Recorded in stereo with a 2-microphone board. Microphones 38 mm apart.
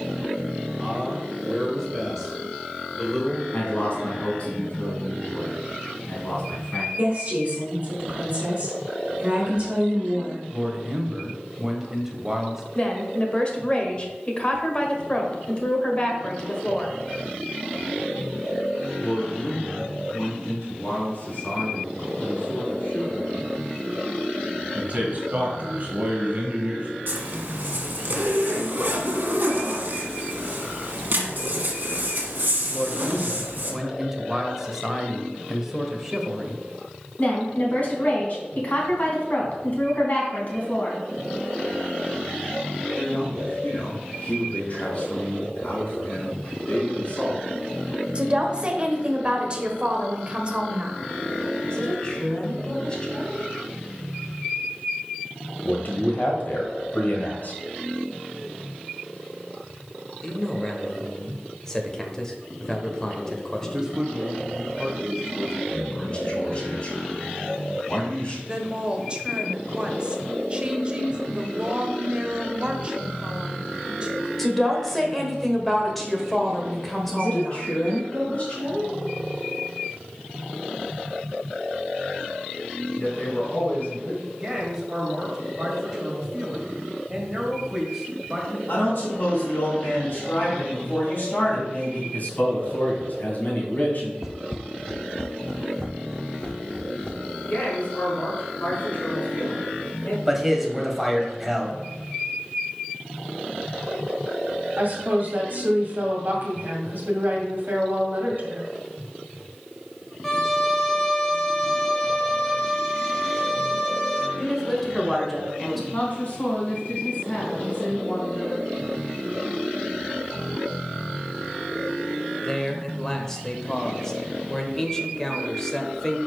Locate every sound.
0.8 s a man speaking: 5° left (ahead or behind), 1.5 m
3.5 s a man speaking: 35° left (ahead or behind), 2.5 m
7.0 s a woman speaking: 30° right (ahead or behind), 2.5 m
10.5 s a man speaking: 10° right (ahead or behind), 1.2 m
12.8 s a woman speaking: 30° left (ahead or behind), 1.2 m
19.0 s a man speaking: 60° left (ahead or behind), 2.5 m
24.8 s a man speaking: 40° right (ahead or behind), 2 m
27.1 s a zipper: 60° right (ahead or behind), 1.3 m
32.7 s a man speaking: 10° right (ahead or behind), 1.0 m
37.2 s a woman speaking: 45° left (ahead or behind), 2.5 m
43.0 s a man speaking: 45° left (ahead or behind), 3 m
48.1 s a woman speaking: 25° right (ahead or behind), 1.0 m
51.7 s a woman speaking: 25° left (ahead or behind), 1.8 m
55.6 s a man speaking: 45° left (ahead or behind), 1.6 m
60.2 s a man speaking: 15° left (ahead or behind), 1.0 m
63.6 s a man speaking: 15° right (ahead or behind), 1.1 m
65.7 s a man speaking: 30° left (ahead or behind), 2 m
68.5 s a woman speaking: 25° right (ahead or behind), 0.9 m
74.4 s a woman speaking: 5° left (ahead or behind), 1.2 m
77.2 s a woman speaking: 40° left (ahead or behind), 2.5 m
83.0 s a man speaking: 55° left (ahead or behind), 3 m
84.4 s a man speaking: 10° right (ahead or behind), 2 m
88.7 s a man speaking: 50° left (ahead or behind), 2.5 m
92.1 s a man speaking: 45° left (ahead or behind), 2.5 m
94.2 s footsteps: 10° right (ahead or behind), 0.5 m; by 97.4 s 20° left (ahead or behind), 2.5 m
97.5 s a man speaking: 45° left (ahead or behind), 3.5 m
100.3 s a man speaking: centre (ahead or behind), 1.4 m
104.8 s a woman speaking: 50° right (ahead or behind), 1.9 m
110.2 s a violin: 10° left (ahead or behind), 1.1 m
114.4 s a woman speaking: 5° left (ahead or behind), 1.4 m
115.9 s a woman speaking: 45° left (ahead or behind), 2.5 m
122.4 s a man speaking: 15° left (ahead or behind), 0.9 m